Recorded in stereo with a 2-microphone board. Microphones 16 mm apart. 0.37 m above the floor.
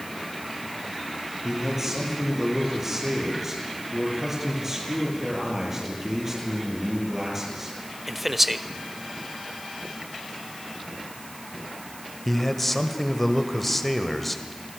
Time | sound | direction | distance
1.4 | a man speaking | 20° right (ahead or behind) | 7.5 m
8.1 | a man speaking | 10° right (ahead or behind) | 0.9 m
12.2 | a man speaking | 10° left (ahead or behind) | 1.7 m